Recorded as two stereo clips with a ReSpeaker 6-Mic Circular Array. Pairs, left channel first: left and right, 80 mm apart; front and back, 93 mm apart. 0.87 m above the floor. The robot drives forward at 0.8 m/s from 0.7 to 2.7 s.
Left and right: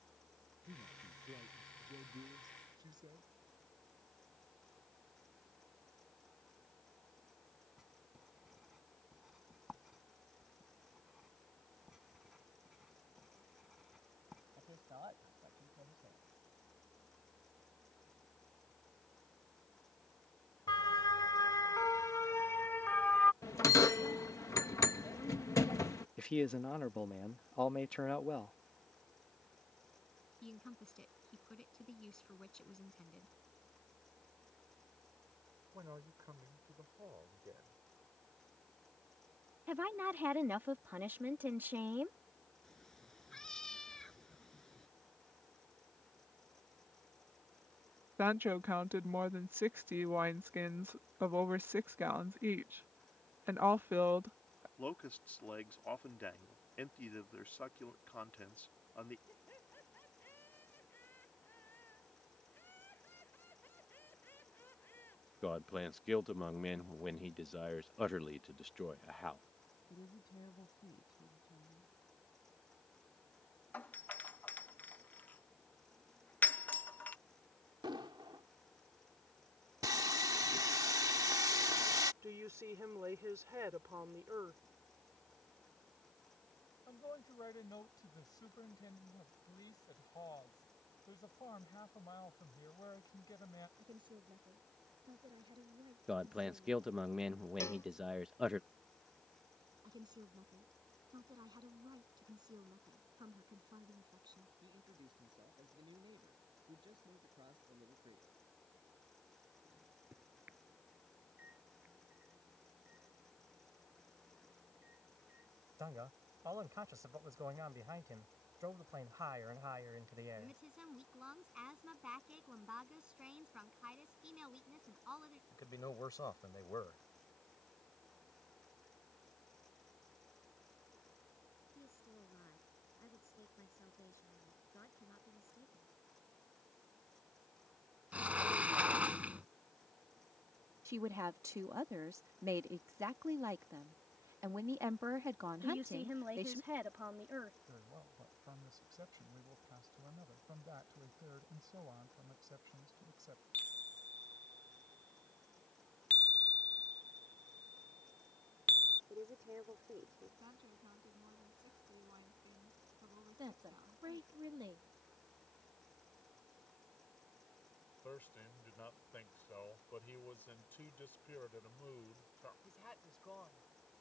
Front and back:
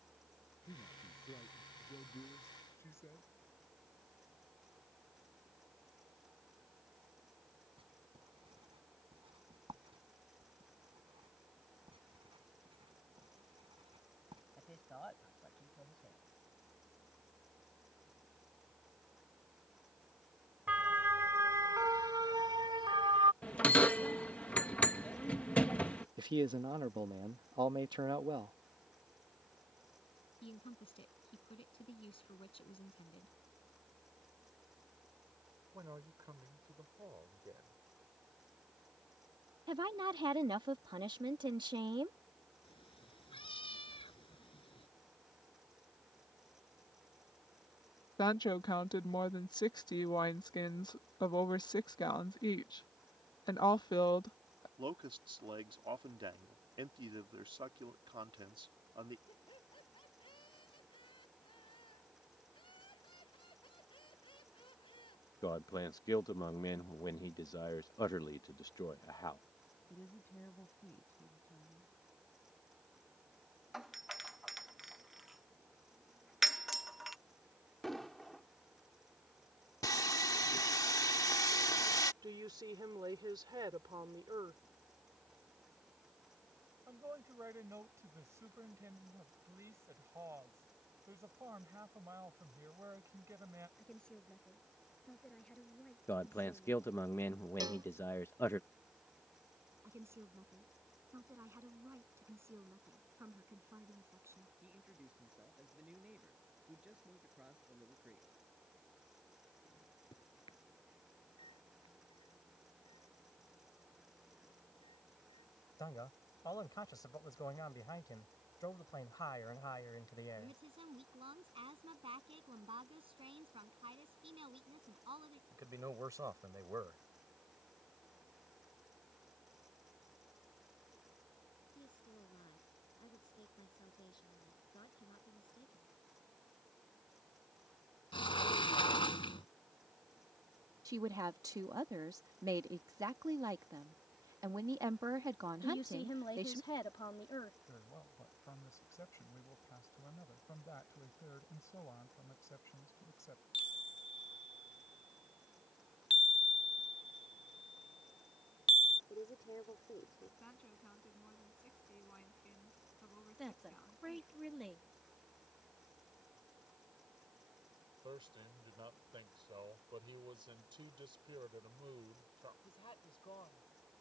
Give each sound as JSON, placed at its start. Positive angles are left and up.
{"t": 0.7, "sound": "a man speaking", "azimuth_deg": -55}
{"t": 7.8, "sound": "writing", "azimuth_deg": -170}
{"t": 14.6, "sound": "a man speaking", "azimuth_deg": -85}
{"t": 20.7, "sound": "a siren", "azimuth_deg": 110}
{"t": 23.4, "sound": "a bell", "azimuth_deg": 70}
{"t": 26.2, "sound": "a man speaking", "azimuth_deg": 165}
{"t": 30.4, "sound": "a woman speaking", "azimuth_deg": 10}
{"t": 35.7, "sound": "a man speaking", "azimuth_deg": -130}
{"t": 39.7, "sound": "a woman speaking", "azimuth_deg": -150}
{"t": 42.6, "sound": "a cat meowing", "azimuth_deg": 10}
{"t": 48.2, "sound": "a woman speaking", "azimuth_deg": -30}
{"t": 54.8, "sound": "a man speaking", "azimuth_deg": 160}
{"t": 59.3, "sound": "laughter", "azimuth_deg": 25}
{"t": 65.4, "sound": "a man speaking", "azimuth_deg": 5}
{"t": 69.9, "sound": "a woman speaking", "azimuth_deg": 70}
{"t": 73.7, "sound": "a doorbell", "azimuth_deg": 100}
{"t": 77.8, "sound": "an explosion", "azimuth_deg": -90}
{"t": 79.8, "sound": "sawing", "azimuth_deg": -50}
{"t": 82.2, "sound": "a woman speaking", "azimuth_deg": -140}
{"t": 86.9, "sound": "a man speaking", "azimuth_deg": 120}
{"t": 93.8, "sound": "a woman speaking", "azimuth_deg": -80}
{"t": 96.1, "sound": "a man speaking", "azimuth_deg": -20}
{"t": 97.6, "sound": "a cowbell", "azimuth_deg": 140}
{"t": 99.8, "sound": "a woman speaking", "azimuth_deg": -120}
{"t": 104.6, "sound": "a man speaking", "azimuth_deg": -100}
{"t": 109.7, "sound": "a microwave", "azimuth_deg": -20}
{"t": 115.8, "sound": "a man speaking", "azimuth_deg": -45}
{"t": 120.4, "sound": "a woman speaking", "azimuth_deg": -170}
{"t": 125.5, "sound": "a man speaking", "azimuth_deg": 130}
{"t": 131.8, "sound": "a woman speaking", "azimuth_deg": 35}
{"t": 138.1, "sound": "a sliding door", "azimuth_deg": -20}
{"t": 140.8, "sound": "a woman speaking", "azimuth_deg": -135}
{"t": 145.6, "sound": "a woman speaking", "azimuth_deg": -30}
{"t": 147.7, "sound": "a man speaking", "azimuth_deg": -55}
{"t": 153.5, "sound": "a chime", "azimuth_deg": 20}
{"t": 159.1, "sound": "a woman speaking", "azimuth_deg": -40}
{"t": 160.4, "sound": "a woman speaking", "azimuth_deg": -75}
{"t": 163.4, "sound": "a woman speaking", "azimuth_deg": -90}
{"t": 168.0, "sound": "a man speaking", "azimuth_deg": 155}
{"t": 172.6, "sound": "a woman speaking", "azimuth_deg": 5}